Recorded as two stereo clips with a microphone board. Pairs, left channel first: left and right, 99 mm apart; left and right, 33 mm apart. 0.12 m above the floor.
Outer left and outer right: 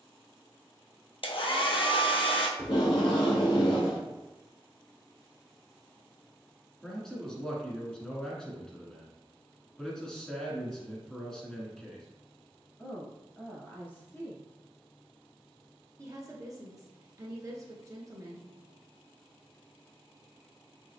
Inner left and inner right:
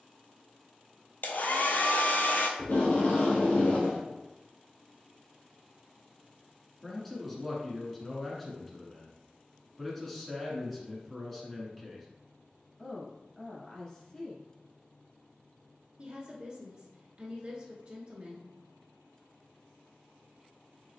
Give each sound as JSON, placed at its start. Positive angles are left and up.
{"t": 1.2, "sound": "a hair dryer", "side_deg": 65, "distance_m": 0.6}
{"t": 2.6, "sound": "tape being pulled", "side_deg": 60, "distance_m": 1.6}
{"t": 6.8, "sound": "a man speaking", "side_deg": 5, "distance_m": 1.1}
{"t": 12.8, "sound": "a woman speaking", "side_deg": 20, "distance_m": 1.3}
{"t": 16.0, "sound": "a woman speaking", "side_deg": -35, "distance_m": 1.4}